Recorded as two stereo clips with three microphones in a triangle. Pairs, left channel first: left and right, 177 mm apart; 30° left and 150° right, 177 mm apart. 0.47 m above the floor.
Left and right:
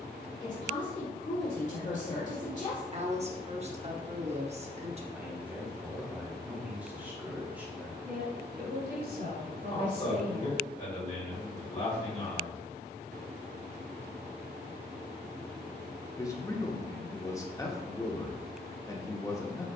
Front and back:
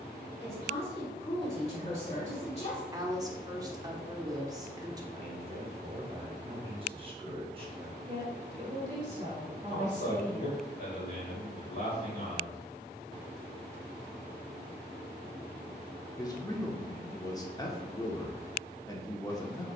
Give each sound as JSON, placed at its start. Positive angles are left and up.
{"t": 0.4, "sound": "a woman speaking", "azimuth_deg": 70, "distance_m": 1.7}
{"t": 2.9, "sound": "a woman speaking", "azimuth_deg": -95, "distance_m": 0.9}
{"t": 5.1, "sound": "a man speaking", "azimuth_deg": -160, "distance_m": 1.1}
{"t": 8.1, "sound": "a woman speaking", "azimuth_deg": -95, "distance_m": 2.0}
{"t": 9.6, "sound": "a man speaking", "azimuth_deg": 50, "distance_m": 2.0}
{"t": 16.2, "sound": "a man speaking", "azimuth_deg": 50, "distance_m": 0.8}